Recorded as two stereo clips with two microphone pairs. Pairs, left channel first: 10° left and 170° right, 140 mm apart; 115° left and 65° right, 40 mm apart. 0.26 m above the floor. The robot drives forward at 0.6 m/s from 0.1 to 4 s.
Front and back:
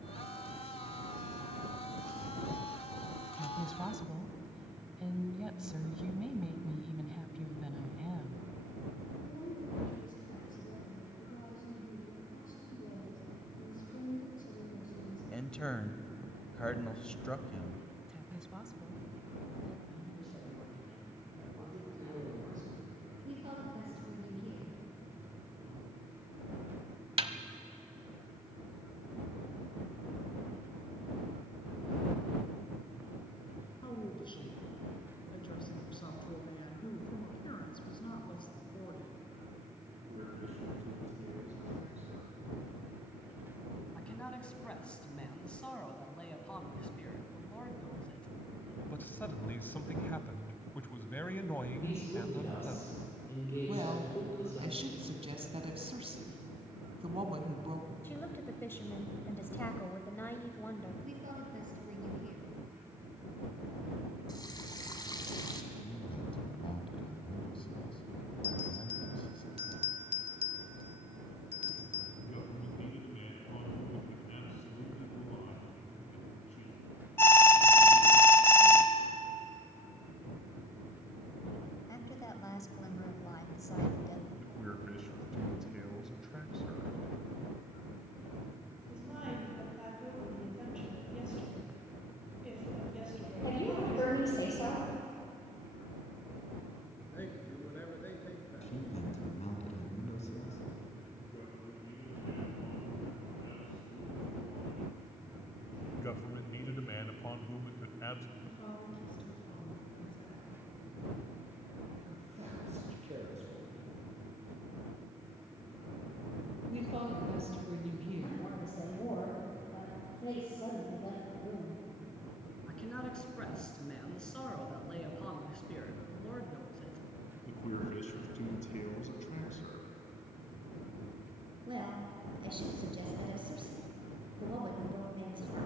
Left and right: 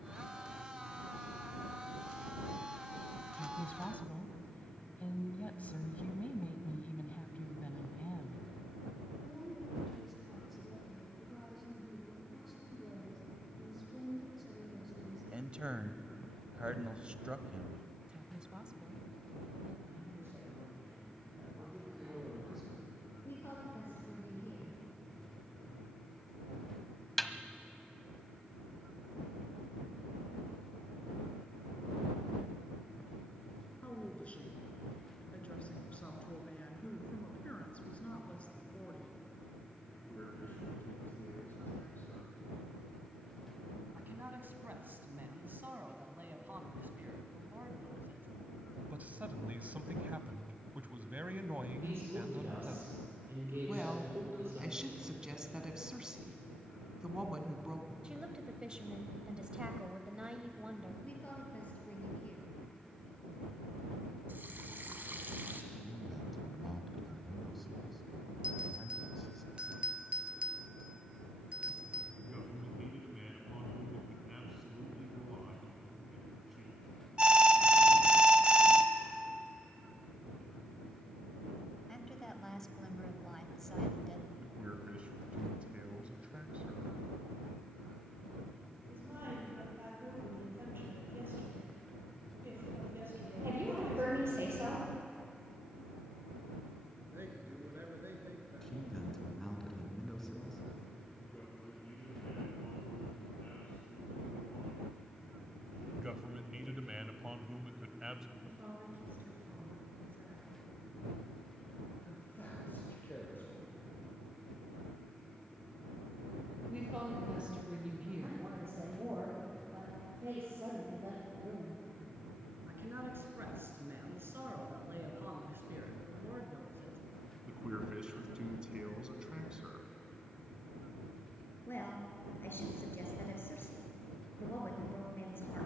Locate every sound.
3.3 s a woman speaking: 80° left, 1.4 m; by 8.4 s 105° left, 1.4 m
9.2 s a woman speaking: 25° left, 8 m
15.3 s a man speaking: 60° right, 1.0 m
18.1 s a woman speaking: 90° right, 1.0 m
19.9 s a man speaking: 80° right, 9.5 m
21.6 s a man speaking: 150° right, 10 m
23.2 s a woman speaking: 145° left, 8 m
27.2 s a snare drum: 160° right, 1.0 m
33.8 s a woman speaking: 60° left, 3 m
39.9 s a man speaking: 155° left, 7 m
44.0 s a man speaking: 70° right, 2 m
48.9 s a man speaking: 55° right, 1.1 m
51.8 s a woman speaking: 65° right, 8 m
53.7 s a woman speaking: 135° right, 2 m
58.0 s a woman speaking: 35° right, 1.1 m
61.0 s a woman speaking: 170° left, 4.5 m
64.3 s a running tap: 45° right, 1.5 m
65.7 s a man speaking: 30° left, 2 m
68.4 s a bell: 125° right, 0.6 m
72.2 s a man speaking: 20° left, 2 m
77.2 s an alarm: 35° right, 1.0 m
81.9 s a woman speaking: 45° left, 1.7 m
84.4 s a man speaking: 85° right, 1.1 m
88.9 s a woman speaking: 85° right, 8 m
93.4 s a woman speaking: 55° right, 7 m
97.1 s a man speaking: 65° right, 3 m
98.6 s a man speaking: 35° left, 3.5 m
101.2 s a man speaking: 65° left, 5.5 m
106.0 s a man speaking: 10° right, 1.2 m
108.4 s a woman speaking: 45° right, 4.5 m
112.0 s a man speaking: 150° left, 5.5 m
116.7 s a woman speaking: 130° right, 5.5 m
118.2 s a woman speaking: 50° right, 5.5 m
122.7 s a man speaking: 75° right, 3 m
127.5 s a man speaking: straight ahead, 2.5 m
131.7 s a woman speaking: 135° left, 3.5 m